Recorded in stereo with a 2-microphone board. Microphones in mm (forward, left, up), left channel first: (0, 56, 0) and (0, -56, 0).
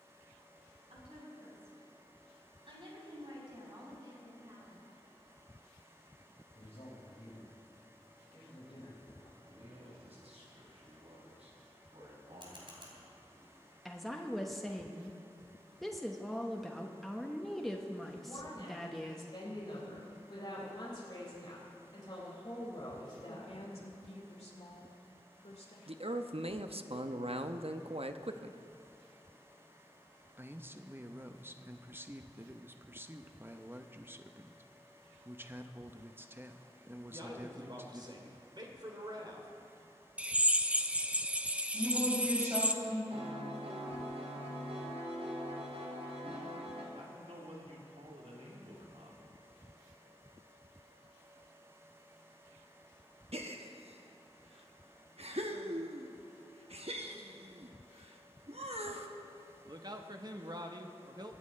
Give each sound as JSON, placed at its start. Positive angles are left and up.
{"t": 0.9, "sound": "a woman speaking", "side_deg": -80, "distance_m": 5.5}
{"t": 6.5, "sound": "a man speaking", "side_deg": 70, "distance_m": 5.0}
{"t": 9.4, "sound": "a man speaking", "side_deg": -75, "distance_m": 5.0}
{"t": 12.4, "sound": "a camera shutter", "side_deg": -50, "distance_m": 2.5}
{"t": 13.8, "sound": "a woman speaking", "side_deg": 0, "distance_m": 0.9}
{"t": 18.2, "sound": "a woman speaking", "side_deg": 40, "distance_m": 4.5}
{"t": 23.3, "sound": "a woman speaking", "side_deg": 75, "distance_m": 2.5}
{"t": 25.9, "sound": "a man speaking", "side_deg": -65, "distance_m": 0.7}
{"t": 30.4, "sound": "a man speaking", "side_deg": -20, "distance_m": 0.7}
{"t": 37.1, "sound": "a man speaking", "side_deg": -40, "distance_m": 2.0}
{"t": 40.2, "sound": "a drill", "side_deg": -10, "distance_m": 0.6}
{"t": 41.7, "sound": "a woman speaking", "side_deg": -25, "distance_m": 4.5}
{"t": 43.1, "sound": "a piano", "side_deg": -70, "distance_m": 3.0}
{"t": 46.9, "sound": "a man speaking", "side_deg": -65, "distance_m": 2.5}
{"t": 53.3, "sound": "a gasp", "side_deg": -70, "distance_m": 1.0}
{"t": 59.6, "sound": "a man speaking", "side_deg": -40, "distance_m": 1.0}